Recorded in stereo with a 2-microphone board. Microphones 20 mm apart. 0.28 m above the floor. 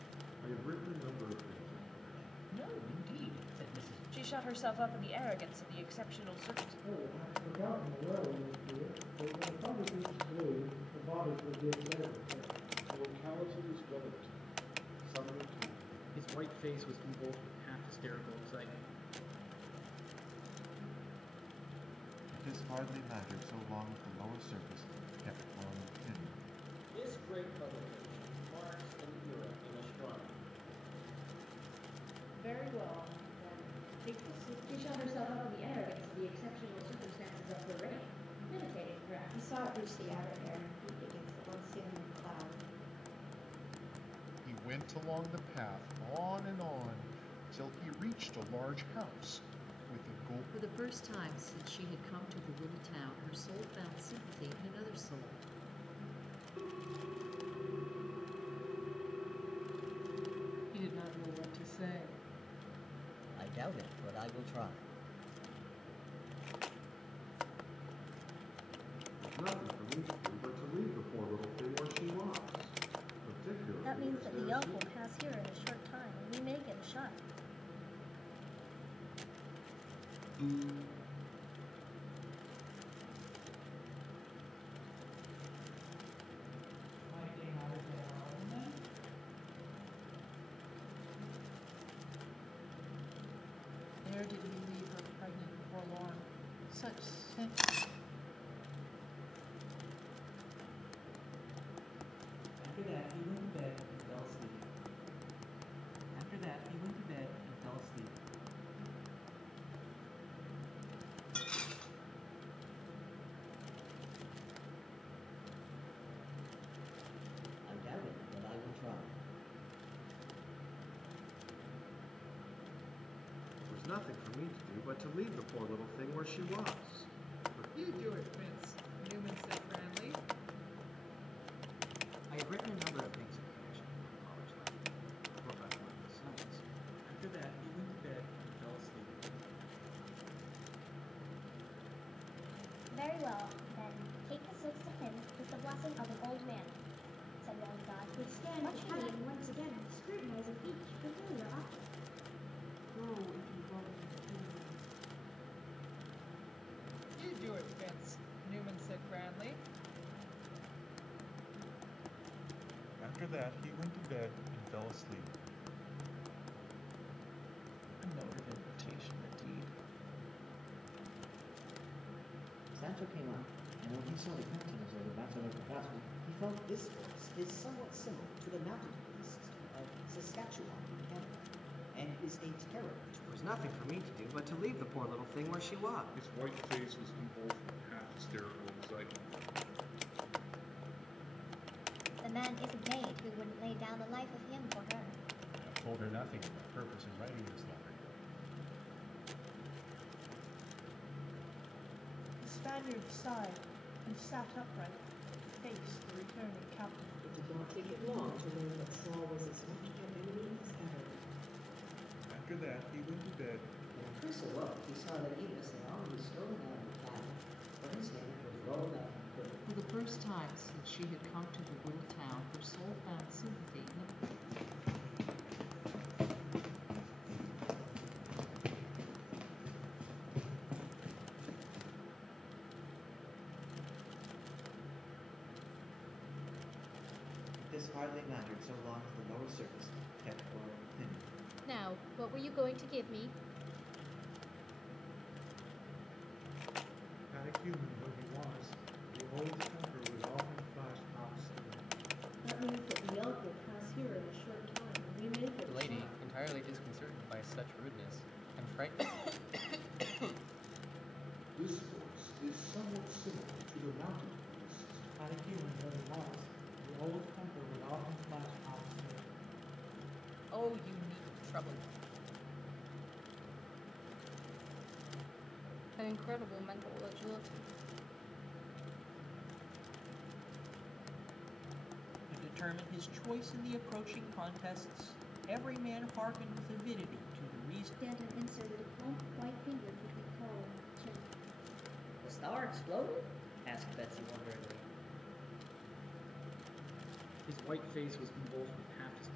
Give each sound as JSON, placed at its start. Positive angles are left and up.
{"t": 0.4, "sound": "a man speaking", "side_deg": -35, "distance_m": 3.5}
{"t": 2.5, "sound": "a man speaking", "side_deg": 25, "distance_m": 1.7}
{"t": 4.1, "sound": "a woman speaking", "side_deg": 20, "distance_m": 1.5}
{"t": 6.8, "sound": "a man speaking", "side_deg": -30, "distance_m": 7.5}
{"t": 12.9, "sound": "a man speaking", "side_deg": -70, "distance_m": 9.5}
{"t": 16.1, "sound": "a man speaking", "side_deg": 70, "distance_m": 3.0}
{"t": 22.3, "sound": "a man speaking", "side_deg": -50, "distance_m": 1.3}
{"t": 26.9, "sound": "a man speaking", "side_deg": 25, "distance_m": 7.0}
{"t": 32.4, "sound": "a woman speaking", "side_deg": 40, "distance_m": 6.5}
{"t": 34.7, "sound": "a woman speaking", "side_deg": 35, "distance_m": 5.5}
{"t": 39.3, "sound": "a woman speaking", "side_deg": 0, "distance_m": 10.0}
{"t": 44.5, "sound": "a man speaking", "side_deg": -5, "distance_m": 1.1}
{"t": 50.5, "sound": "a woman speaking", "side_deg": -5, "distance_m": 3.0}
{"t": 56.6, "sound": "a ringtone", "side_deg": -70, "distance_m": 6.0}
{"t": 60.7, "sound": "a woman speaking", "side_deg": 30, "distance_m": 2.5}
{"t": 63.3, "sound": "a man speaking", "side_deg": 5, "distance_m": 0.9}
{"t": 69.2, "sound": "a man speaking", "side_deg": -40, "distance_m": 3.5}
{"t": 73.8, "sound": "a woman speaking", "side_deg": -45, "distance_m": 1.4}
{"t": 80.4, "sound": "a piano", "side_deg": 45, "distance_m": 2.5}
{"t": 87.1, "sound": "a woman speaking", "side_deg": 50, "distance_m": 8.5}
{"t": 94.0, "sound": "a woman speaking", "side_deg": 45, "distance_m": 1.9}
{"t": 97.6, "sound": "a camera shutter", "side_deg": 20, "distance_m": 1.2}
{"t": 102.6, "sound": "a man speaking", "side_deg": -5, "distance_m": 8.5}
{"t": 106.2, "sound": "a man speaking", "side_deg": -45, "distance_m": 2.0}
{"t": 111.3, "sound": "dishes clattering", "side_deg": 60, "distance_m": 1.6}
{"t": 117.6, "sound": "a man speaking", "side_deg": -55, "distance_m": 7.0}
{"t": 123.7, "sound": "a man speaking", "side_deg": 70, "distance_m": 2.5}
{"t": 127.8, "sound": "a woman speaking", "side_deg": -35, "distance_m": 3.5}
{"t": 132.3, "sound": "a man speaking", "side_deg": 15, "distance_m": 2.0}
{"t": 137.1, "sound": "a man speaking", "side_deg": 10, "distance_m": 4.5}
{"t": 142.9, "sound": "a woman speaking", "side_deg": 35, "distance_m": 1.7}
{"t": 148.2, "sound": "a woman speaking", "side_deg": 55, "distance_m": 3.5}
{"t": 152.9, "sound": "a woman speaking", "side_deg": 50, "distance_m": 2.5}
{"t": 157.2, "sound": "a woman speaking", "side_deg": 10, "distance_m": 1.4}
{"t": 163.0, "sound": "a man speaking", "side_deg": -20, "distance_m": 1.0}
{"t": 168.0, "sound": "a woman speaking", "side_deg": -5, "distance_m": 2.0}
{"t": 172.8, "sound": "a man speaking", "side_deg": -75, "distance_m": 6.5}
{"t": 176.7, "sound": "a man speaking", "side_deg": 55, "distance_m": 6.0}
{"t": 183.3, "sound": "a man speaking", "side_deg": 5, "distance_m": 3.0}
{"t": 186.2, "sound": "a man speaking", "side_deg": 15, "distance_m": 4.0}
{"t": 192.2, "sound": "a woman speaking", "side_deg": 15, "distance_m": 1.5}
{"t": 195.6, "sound": "a man speaking", "side_deg": -35, "distance_m": 1.8}
{"t": 202.4, "sound": "a woman speaking", "side_deg": 45, "distance_m": 1.4}
{"t": 207.2, "sound": "a woman speaking", "side_deg": -75, "distance_m": 8.5}
{"t": 212.3, "sound": "a man speaking", "side_deg": -20, "distance_m": 3.5}
{"t": 213.9, "sound": "a man speaking", "side_deg": 25, "distance_m": 9.5}
{"t": 219.7, "sound": "a woman speaking", "side_deg": 55, "distance_m": 3.0}
{"t": 224.2, "sound": "running footsteps", "side_deg": 20, "distance_m": 3.0}
{"t": 237.6, "sound": "a man speaking", "side_deg": -55, "distance_m": 6.5}
{"t": 241.7, "sound": "a woman speaking", "side_deg": -5, "distance_m": 0.9}
{"t": 247.3, "sound": "a man speaking", "side_deg": -30, "distance_m": 4.0}
{"t": 252.4, "sound": "a woman speaking", "side_deg": 50, "distance_m": 7.0}
{"t": 255.7, "sound": "a man speaking", "side_deg": 20, "distance_m": 1.2}
{"t": 259.0, "sound": "a cough", "side_deg": 20, "distance_m": 1.0}
{"t": 261.6, "sound": "a man speaking", "side_deg": -75, "distance_m": 7.0}
{"t": 265.2, "sound": "a man speaking", "side_deg": -80, "distance_m": 8.0}
{"t": 270.5, "sound": "a woman speaking", "side_deg": 20, "distance_m": 1.3}
{"t": 276.0, "sound": "a woman speaking", "side_deg": -15, "distance_m": 1.0}
{"t": 282.3, "sound": "a man speaking", "side_deg": -25, "distance_m": 1.4}
{"t": 288.0, "sound": "a woman speaking", "side_deg": -75, "distance_m": 5.0}
{"t": 292.2, "sound": "a man speaking", "side_deg": -15, "distance_m": 4.0}
{"t": 297.5, "sound": "a man speaking", "side_deg": 60, "distance_m": 3.5}